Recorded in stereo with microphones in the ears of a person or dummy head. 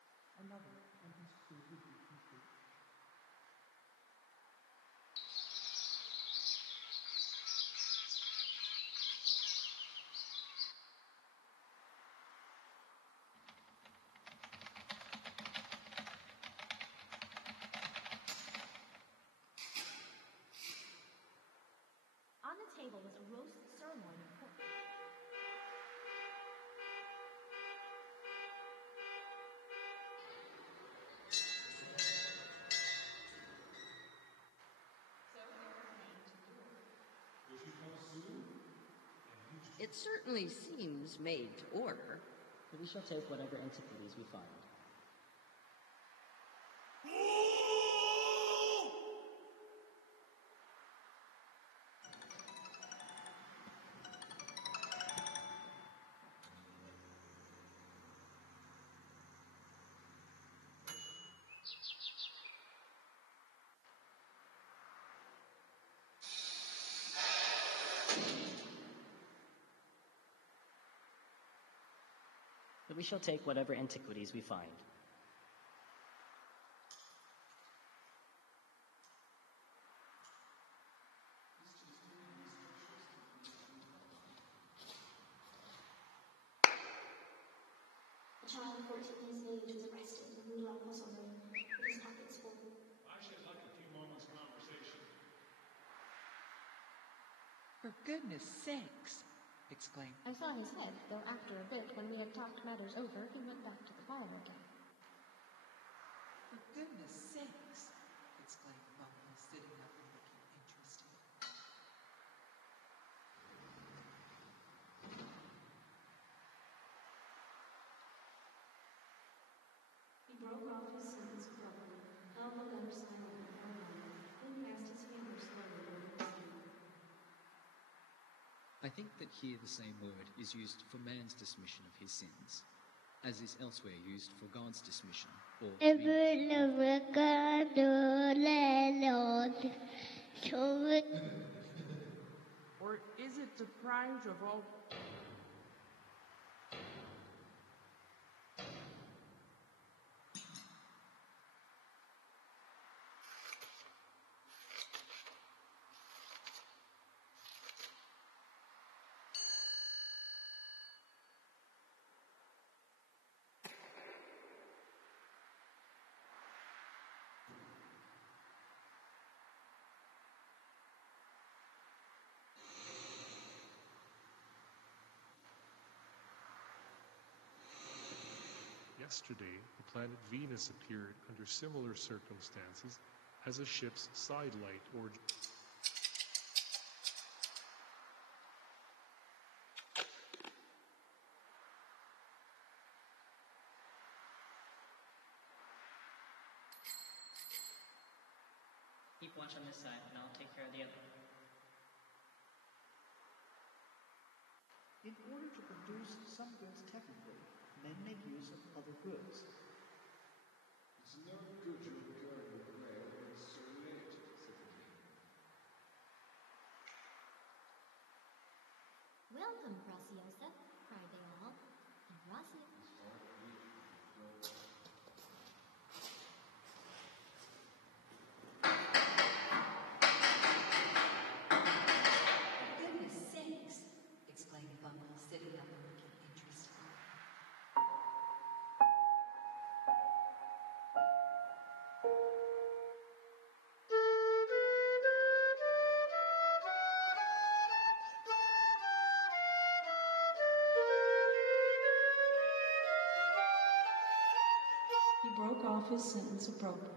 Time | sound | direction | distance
0.3 | a woman speaking | centre (ahead or behind) | 2 m
5.2 | a bird | 65° left (ahead or behind) | 1.0 m
13.3 | typing on a keyboard | centre (ahead or behind) | 1.2 m
18.3 | a camera shutter | 20° right (ahead or behind) | 7.5 m
22.4 | a woman speaking | 10° right (ahead or behind) | 1.5 m
24.6 | an alarm | 85° left | 5.5 m
30.2 | a bell | 80° left | 4.5 m
35.3 | a woman speaking | 30° right (ahead or behind) | 7 m
37.5 | a man speaking | 35° right (ahead or behind) | 8 m
39.8 | a woman speaking | 55° left (ahead or behind) | 0.8 m
42.7 | a man speaking | 25° left (ahead or behind) | 1.2 m
47.0 | a scream | 75° right (ahead or behind) | 2 m
52.0 | a ringtone | 50° left (ahead or behind) | 1.0 m
56.2 | a microwave | 45° right (ahead or behind) | 3 m
61.5 | a bird | 20° left (ahead or behind) | 0.9 m
66.2 | a pop | 70° right (ahead or behind) | 5 m
72.9 | a man speaking | 40° left (ahead or behind) | 0.5 m
76.9 | chewing | 55° right (ahead or behind) | 9 m
81.6 | a man speaking | 20° right (ahead or behind) | 7.5 m
83.4 | footsteps | 55° left (ahead or behind) | 3.5 m
86.6 | a clap | 45° left (ahead or behind) | 0.5 m
88.4 | a woman speaking | 5° right (ahead or behind) | 6 m
91.5 | a bird | 55° left (ahead or behind) | 0.5 m
93.0 | a man speaking | 35° right (ahead or behind) | 7.5 m
97.8 | a woman speaking | 5° right (ahead or behind) | 0.8 m
100.2 | a woman speaking | 25° left (ahead or behind) | 1.5 m
106.5 | a woman speaking | 80° right | 2.5 m
111.4 | dishes clattering | 50° left (ahead or behind) | 2.5 m
113.3 | a drawer | 45° left (ahead or behind) | 3 m
120.3 | a woman speaking | 45° right (ahead or behind) | 6 m
126.2 | a snare drum | 50° right (ahead or behind) | 1.4 m
128.8 | a man speaking | 65° left (ahead or behind) | 0.6 m
135.8 | singing | 5° left (ahead or behind) | 0.6 m
141.1 | laughter | 30° right (ahead or behind) | 8.5 m
142.8 | a woman speaking | 65° right (ahead or behind) | 0.8 m
144.9 | a thud | 10° left (ahead or behind) | 3.5 m
150.3 | a clunk | 85° left | 1.7 m
153.2 | scissors | 45° right (ahead or behind) | 0.9 m
159.3 | a chime | 45° left (ahead or behind) | 7 m
163.6 | a gunshot | 20° left (ahead or behind) | 1.6 m
167.5 | a squeak | 70° right (ahead or behind) | 6.5 m
172.6 | snoring | 40° right (ahead or behind) | 4 m
179.0 | a man speaking | 85° right | 0.5 m
185.3 | scissors | 40° right (ahead or behind) | 1.5 m
189.8 | tape being pulled | 15° left (ahead or behind) | 1.0 m
196.7 | a bicycle bell | 40° right (ahead or behind) | 3.5 m
199.2 | a man speaking | 70° left (ahead or behind) | 2.5 m
205.0 | a man speaking | 40° left (ahead or behind) | 2 m
211.0 | a man speaking | 70° left (ahead or behind) | 4.5 m
216.9 | a finger snap | 20° right (ahead or behind) | 8 m
219.3 | a woman speaking | 70° right (ahead or behind) | 1.9 m
222.7 | a man speaking | 40° right (ahead or behind) | 4.5 m
224.4 | footsteps | 15° right (ahead or behind) | 3.5 m
228.6 | hammering | 65° left (ahead or behind) | 1.7 m
232.6 | a woman speaking | 90° right | 6.5 m
237.8 | a piano | 85° right | 0.7 m
243.9 | a flute | 25° left (ahead or behind) | 0.7 m
250.8 | a flute | 20° right (ahead or behind) | 3 m
255.2 | a woman speaking | 25° right (ahead or behind) | 3 m